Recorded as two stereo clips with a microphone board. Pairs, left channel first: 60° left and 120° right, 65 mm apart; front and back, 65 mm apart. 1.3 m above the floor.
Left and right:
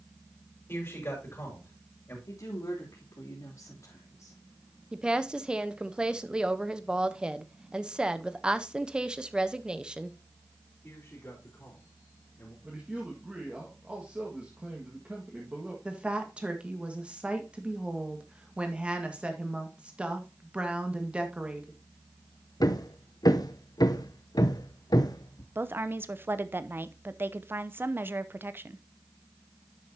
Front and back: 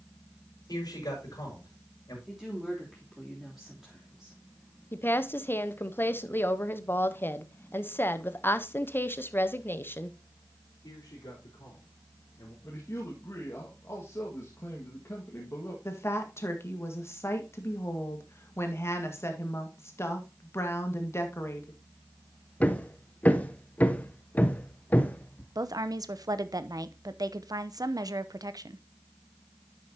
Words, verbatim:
He or she got the call. And they do murder people, you know, sometimes. He passed his hand complacently over his bald head and said with ostentatious resignation, He or she got the call. But if you'll agree, I'll, I'll sell this claim to the company below. The fat turkey was a sight to behold when Hannah set him up, stuffed, browned, and decorated. Both armies were flooded that night, but they could find some measure of protection.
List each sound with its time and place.
0.7 s a man speaking: 10° left, 5 m
2.3 s a woman speaking: 90° left, 3 m
4.9 s a woman speaking: 50° right, 0.7 m
10.8 s a man speaking: straight ahead, 4 m
12.6 s a man speaking: 50° right, 1.8 m
15.8 s a woman speaking: 50° right, 1.7 m
22.6 s hammering: 65° left, 0.7 m
25.6 s a woman speaking: 175° right, 0.7 m